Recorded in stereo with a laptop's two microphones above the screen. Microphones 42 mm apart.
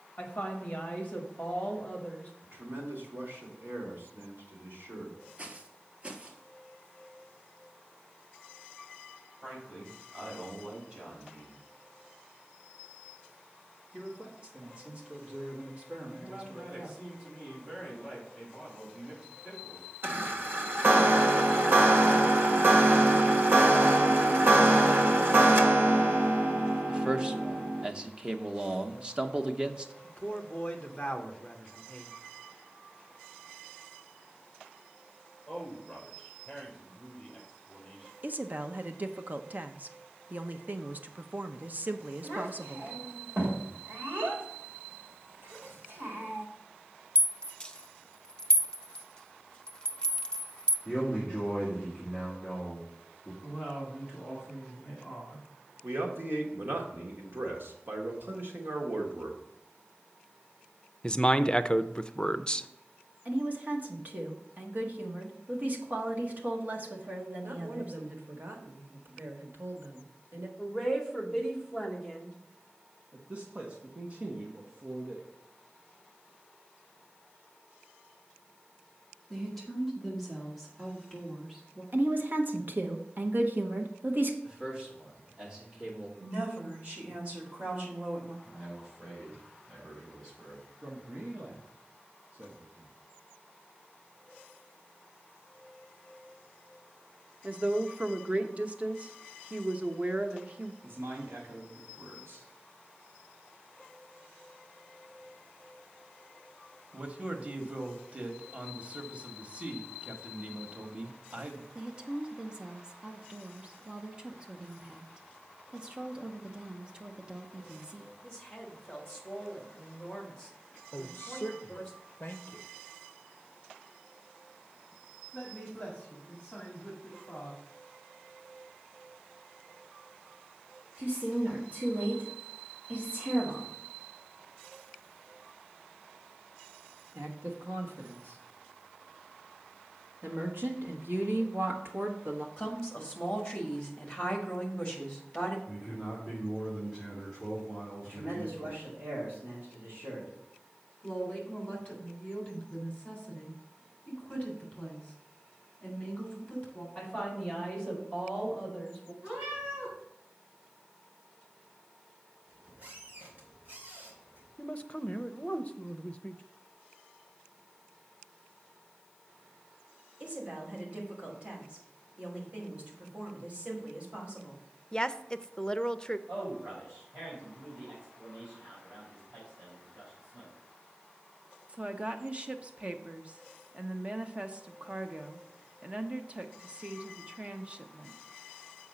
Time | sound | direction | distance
0.2 | a woman speaking | 40° left (ahead or behind) | 1.2 m
2.4 | a man speaking | 70° right (ahead or behind) | 2.5 m
5.4 | footsteps | 30° right (ahead or behind) | 1.1 m
9.4 | a man speaking | 10° right (ahead or behind) | 4.5 m
13.9 | a man speaking | 30° right (ahead or behind) | 2.5 m
16.2 | a man speaking | 15° right (ahead or behind) | 3.5 m
20.0 | a chime | 60° right (ahead or behind) | 1.0 m
26.9 | a man speaking | 25° right (ahead or behind) | 0.8 m
30.0 | a man speaking | 30° left (ahead or behind) | 0.8 m
35.5 | a man speaking | 30° left (ahead or behind) | 4 m
38.2 | a woman speaking | 45° right (ahead or behind) | 0.6 m
42.2 | a child speaking | 70° right (ahead or behind) | 2.5 m
47.1 | a rattle | 20° left (ahead or behind) | 0.5 m
50.9 | a man speaking | 10° right (ahead or behind) | 2.5 m
53.4 | a woman speaking | 20° right (ahead or behind) | 1.9 m
55.8 | a man speaking | 60° right (ahead or behind) | 1.6 m
61.0 | a man speaking | 20° left (ahead or behind) | 0.5 m
63.2 | a woman speaking | 45° right (ahead or behind) | 1.4 m
67.4 | a woman speaking | 75° right (ahead or behind) | 1.6 m
70.6 | a woman speaking | centre (ahead or behind) | 2.5 m
73.1 | a man speaking | 35° right (ahead or behind) | 1.1 m
79.3 | a woman speaking | centre (ahead or behind) | 1.4 m
81.9 | a woman speaking | 55° right (ahead or behind) | 1.0 m
84.4 | a man speaking | 25° right (ahead or behind) | 2.5 m
86.2 | a woman speaking | 30° right (ahead or behind) | 3 m
88.4 | a man speaking | 5° left (ahead or behind) | 4.5 m
90.8 | a man speaking | 45° right (ahead or behind) | 1.3 m
97.4 | a woman speaking | 35° right (ahead or behind) | 0.9 m
100.8 | a man speaking | 80° right | 2 m
106.9 | a man speaking | 35° right (ahead or behind) | 1.2 m
111.8 | a woman speaking | 25° right (ahead or behind) | 0.9 m
118.2 | a woman speaking | 20° left (ahead or behind) | 1.9 m
120.9 | a woman speaking | 50° left (ahead or behind) | 0.6 m
125.3 | a man speaking | 35° left (ahead or behind) | 1.8 m
131.0 | a woman speaking | 40° right (ahead or behind) | 1.6 m
137.2 | a man speaking | 75° right (ahead or behind) | 1.4 m
140.2 | a woman speaking | 65° right (ahead or behind) | 1.5 m
142.6 | a woman speaking | 25° left (ahead or behind) | 1.7 m
145.7 | a man speaking | 5° left (ahead or behind) | 2.5 m
148.0 | a man speaking | 35° right (ahead or behind) | 3 m
151.0 | a woman speaking | 30° left (ahead or behind) | 3 m
156.9 | a woman speaking | 15° left (ahead or behind) | 4 m
159.2 | a cat meowing | 15° right (ahead or behind) | 5 m
162.5 | a squeak | 40° right (ahead or behind) | 2.5 m
164.6 | a man speaking | 35° left (ahead or behind) | 0.5 m
170.2 | a woman speaking | 30° right (ahead or behind) | 3 m
174.9 | a woman speaking | 20° left (ahead or behind) | 0.5 m
176.3 | a man speaking | 25° right (ahead or behind) | 4.5 m
181.7 | a woman speaking | 35° right (ahead or behind) | 0.8 m